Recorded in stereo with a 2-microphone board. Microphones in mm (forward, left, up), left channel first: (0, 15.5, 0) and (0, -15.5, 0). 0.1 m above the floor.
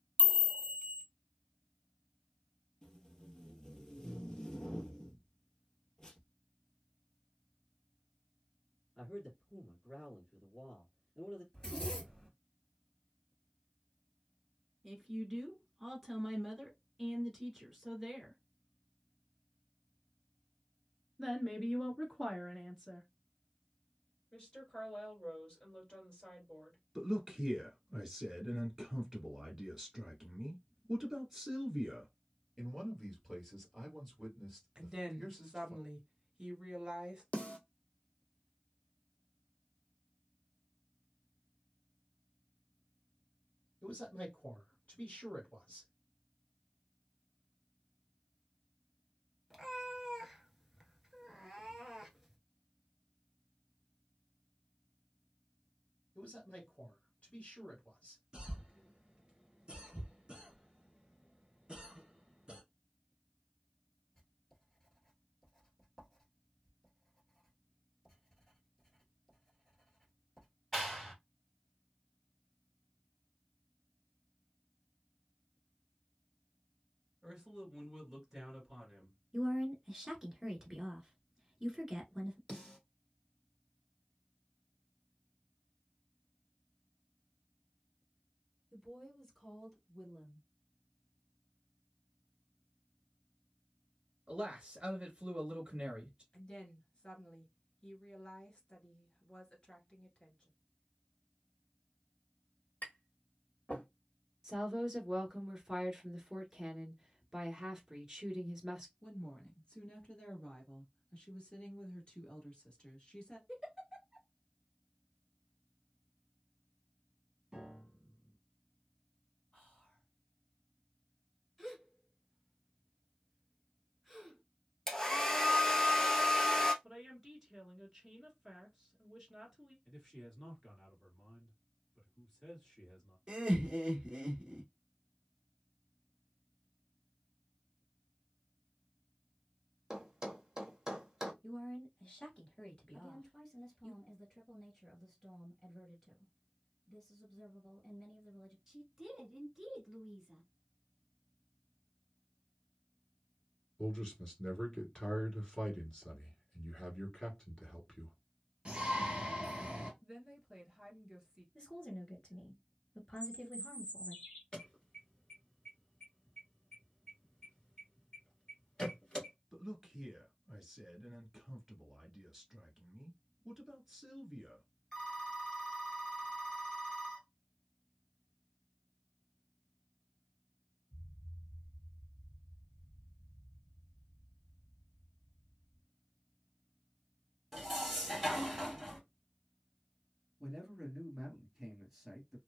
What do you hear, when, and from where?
0.2 s a chime: 40° right (ahead or behind), 0.6 m
2.8 s tape being pulled: 20° left (ahead or behind), 1.0 m
8.9 s a man speaking: 5° left (ahead or behind), 1.8 m
11.5 s a zipper: 25° left (ahead or behind), 2 m
14.8 s a woman speaking: 5° right (ahead or behind), 1.3 m
21.2 s a woman speaking: 5° left (ahead or behind), 1.2 m
24.3 s a woman speaking: 30° left (ahead or behind), 1.9 m
26.9 s a man speaking: 15° right (ahead or behind), 1.3 m
32.6 s a man speaking: 5° left (ahead or behind), 1.6 m
34.8 s a woman speaking: 30° right (ahead or behind), 1.3 m
37.3 s a snare drum: 55° left (ahead or behind), 1.0 m
43.8 s a man speaking: 40° left (ahead or behind), 1.7 m
49.5 s a cat meowing: centre (ahead or behind), 0.8 m
56.1 s a man speaking: 45° left (ahead or behind), 1.6 m
58.3 s a cough: 30° right (ahead or behind), 2.0 m
64.2 s writing: 15° left (ahead or behind), 1.5 m
70.7 s a clap: 15° left (ahead or behind), 1.7 m
77.2 s a man speaking: 15° right (ahead or behind), 1.8 m
79.3 s a woman speaking: 15° right (ahead or behind), 1.2 m
82.5 s a snare drum: 30° left (ahead or behind), 1.9 m
88.7 s a woman speaking: centre (ahead or behind), 1.9 m
94.3 s a man speaking: 25° right (ahead or behind), 1.2 m
96.3 s a woman speaking: 30° left (ahead or behind), 1.3 m
102.8 s tapping: 65° left (ahead or behind), 1.2 m
104.4 s a woman speaking: 20° right (ahead or behind), 1.2 m
109.0 s a woman speaking: 30° left (ahead or behind), 1.4 m
113.5 s a giggle: 5° right (ahead or behind), 1.7 m
117.5 s a piano: 30° right (ahead or behind), 1.8 m
119.5 s whispering: 35° left (ahead or behind), 1.9 m
121.6 s a gasp: 5° left (ahead or behind), 1.3 m
124.9 s a hair dryer: 15° left (ahead or behind), 0.8 m
126.8 s a woman speaking: 5° right (ahead or behind), 1.3 m
129.8 s a man speaking: 5° left (ahead or behind), 1.9 m
133.3 s laughter: 15° right (ahead or behind), 1.2 m
139.9 s a thud: 20° right (ahead or behind), 1.0 m
141.4 s a woman speaking: 30° left (ahead or behind), 1.5 m
142.9 s a woman speaking: 5° left (ahead or behind), 2 m
148.7 s a woman speaking: 15° right (ahead or behind), 1.2 m
153.8 s a man speaking: 25° left (ahead or behind), 1.2 m
158.7 s a shout: 35° right (ahead or behind), 1.5 m
160.0 s a woman speaking: 20° right (ahead or behind), 1.5 m
161.6 s a woman speaking: 30° left (ahead or behind), 1.2 m
163.2 s a bird: 55° left (ahead or behind), 0.7 m
164.5 s an alarm: 25° left (ahead or behind), 1.5 m
169.5 s a man speaking: 10° right (ahead or behind), 1.2 m
174.9 s a phone ringing: 10° left (ahead or behind), 1.5 m
180.9 s an explosion: 5° right (ahead or behind), 0.7 m
187.5 s dishes clattering: centre (ahead or behind), 1.5 m
190.4 s a man speaking: 10° right (ahead or behind), 1.6 m